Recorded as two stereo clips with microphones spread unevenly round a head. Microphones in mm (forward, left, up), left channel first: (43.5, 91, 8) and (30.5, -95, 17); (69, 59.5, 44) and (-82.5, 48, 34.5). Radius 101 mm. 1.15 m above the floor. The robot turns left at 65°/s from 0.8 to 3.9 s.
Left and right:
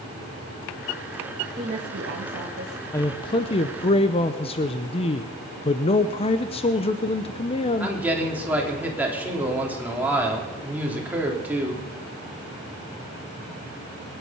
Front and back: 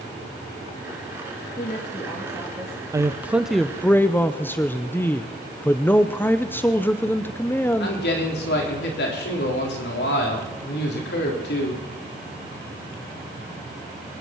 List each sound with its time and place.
1.6 s a woman speaking: 35° right, 2 m; by 2.8 s 120° right, 2 m
2.9 s a man speaking: 140° left, 0.7 m; by 8.0 s 75° left, 0.7 m
7.8 s a man speaking: 10° right, 3.5 m